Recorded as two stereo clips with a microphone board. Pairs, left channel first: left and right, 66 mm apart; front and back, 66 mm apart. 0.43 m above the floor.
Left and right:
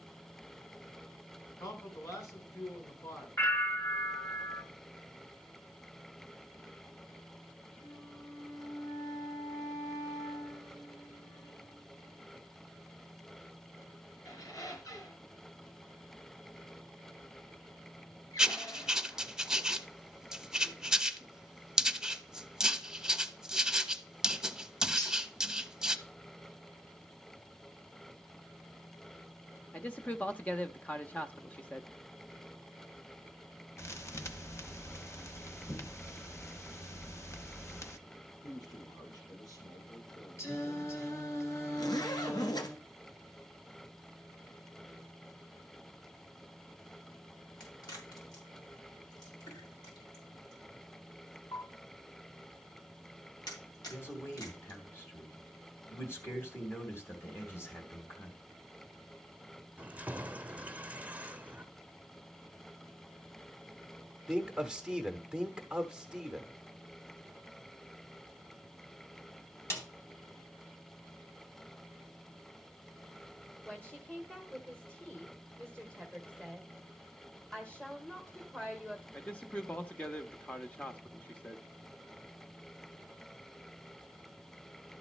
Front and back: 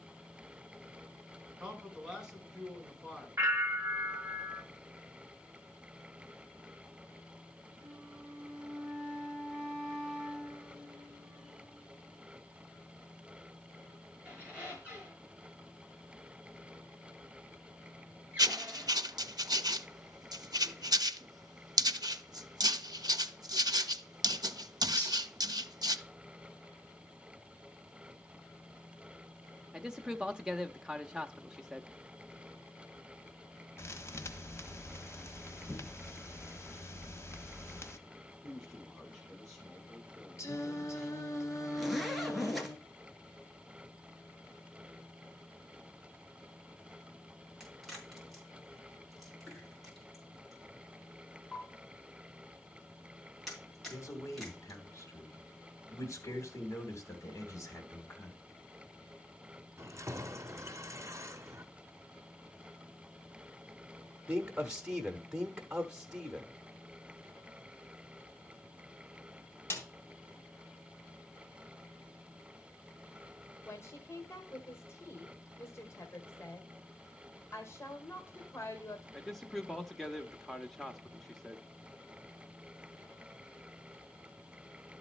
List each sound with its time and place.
1.6 s a man speaking: 100° left, 4 m
3.4 s a bell: 135° left, 1.3 m
7.8 s a flute: 90° left, 4.5 m
14.2 s a squeak: 110° left, 5 m
18.4 s writing: 170° right, 0.6 m
25.0 s cutlery clinking: 65° left, 3.5 m
29.7 s a man speaking: 115° left, 0.7 m
33.8 s a thud: 45° left, 1.2 m
38.4 s a man speaking: 95° left, 8 m
40.4 s singing: 40° left, 1.8 m
41.8 s a zipper: 90° left, 1.4 m
47.6 s a crack: 90° left, 4.5 m
53.9 s a man speaking: 40° left, 2.5 m
59.8 s keys jangling: 150° right, 0.7 m
64.3 s a man speaking: 140° right, 1.0 m
69.7 s a snare drum: 45° left, 2.5 m
73.7 s a woman speaking: 15° left, 1.4 m
79.1 s a man speaking: 80° left, 0.9 m